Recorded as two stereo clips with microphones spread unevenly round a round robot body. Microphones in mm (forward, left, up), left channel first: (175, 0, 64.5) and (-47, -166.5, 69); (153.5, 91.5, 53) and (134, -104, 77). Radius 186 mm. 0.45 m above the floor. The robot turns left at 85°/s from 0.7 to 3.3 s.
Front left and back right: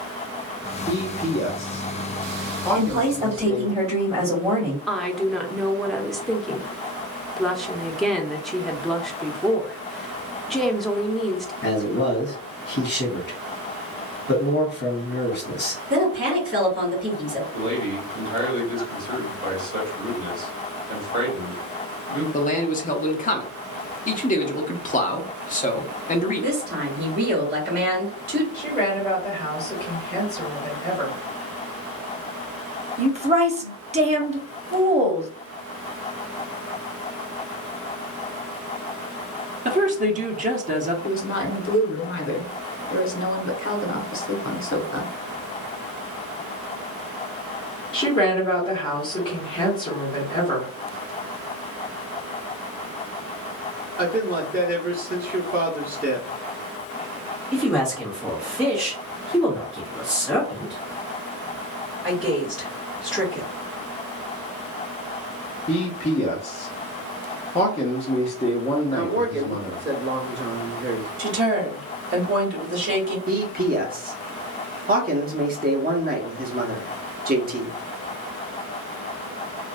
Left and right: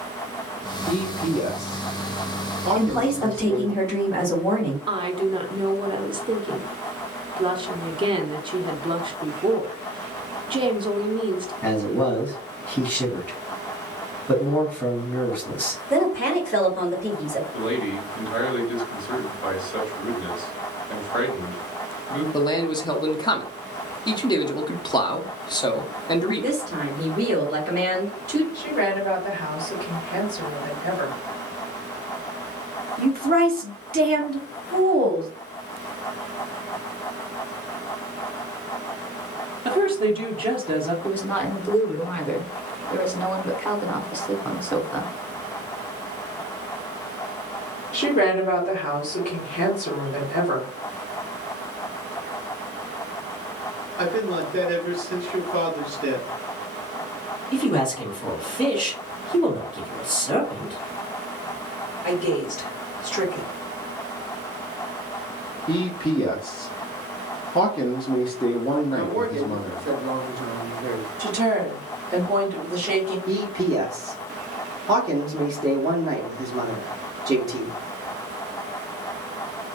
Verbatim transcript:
B P S. In place of taking her dream as a warning, I do not know what I was thinking. Blushing again that she had blushed before. James only needs... As it was, he shivered, but more from nervousness. Then a panic fell upon the Pinkies. The lady, entirely disconcerted by such rudeness and frightened. The land was held in common. Each individual could plow, sow, and reap. This time he reeled like a man. She ran about the house looking handsomer than ever. You thrice damned fools! At first they do just as up. It was not in the blue room either. There was no one but Kalganov asleep on the sofa. She ran about the house looking handsomer than ever. I've been like that ever since your father's death. If you ask him for a fish, he will not give you a serpent. I gazed, stricken. E P S. Hawkins may stay one night with his mother. Said Long John. She turned and pointed with a shaking E P S. Hawkins may stay one night with his mother. J T.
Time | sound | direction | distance
0.9 | a man speaking | 115° left | 1.4 m
2.7 | a woman speaking | 160° right | 1.9 m
4.9 | a woman speaking | 50° right | 0.7 m
11.6 | a man speaking | 15° left | 1.7 m
15.9 | a woman speaking | 160° left | 2 m
17.5 | a man speaking | 150° left | 2 m
22.3 | a man speaking | 60° left | 0.8 m
26.4 | a woman speaking | 170° right | 1.4 m
28.5 | a woman speaking | 120° left | 2.5 m
33.0 | a woman speaking | 90° right | 1.1 m
39.6 | a woman speaking | 135° right | 0.9 m
41.0 | a woman speaking | 10° left | 1.3 m
47.9 | a woman speaking | 105° left | 1.5 m
54.0 | a man speaking | 115° right | 1.0 m
57.5 | a man speaking | 130° left | 1.6 m
62.0 | a woman speaking | 130° left | 1.9 m
65.7 | a man speaking | 75° left | 0.8 m
68.9 | a man speaking | 110° right | 1.0 m
71.2 | a woman speaking | straight behind | 1.2 m
73.3 | a man speaking | 165° right | 1.0 m